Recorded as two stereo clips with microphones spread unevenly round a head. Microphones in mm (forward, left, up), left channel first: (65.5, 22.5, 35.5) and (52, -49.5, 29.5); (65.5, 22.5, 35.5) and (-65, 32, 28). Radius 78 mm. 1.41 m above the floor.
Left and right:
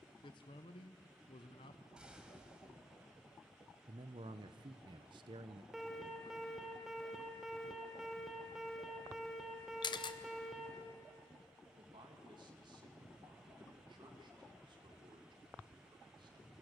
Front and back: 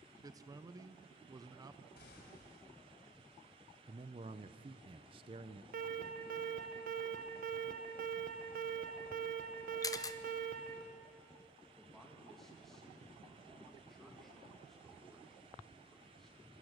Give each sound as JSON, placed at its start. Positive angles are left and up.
{"t": 0.2, "sound": "a man speaking", "azimuth_deg": 115, "distance_m": 0.8}
{"t": 1.9, "sound": "an explosion", "azimuth_deg": -20, "distance_m": 3.0}
{"t": 3.9, "sound": "a man speaking", "azimuth_deg": -130, "distance_m": 0.8}
{"t": 5.7, "sound": "an alarm", "azimuth_deg": 175, "distance_m": 1.4}
{"t": 9.8, "sound": "a camera shutter", "azimuth_deg": 60, "distance_m": 0.8}
{"t": 11.8, "sound": "a man speaking", "azimuth_deg": -90, "distance_m": 2.0}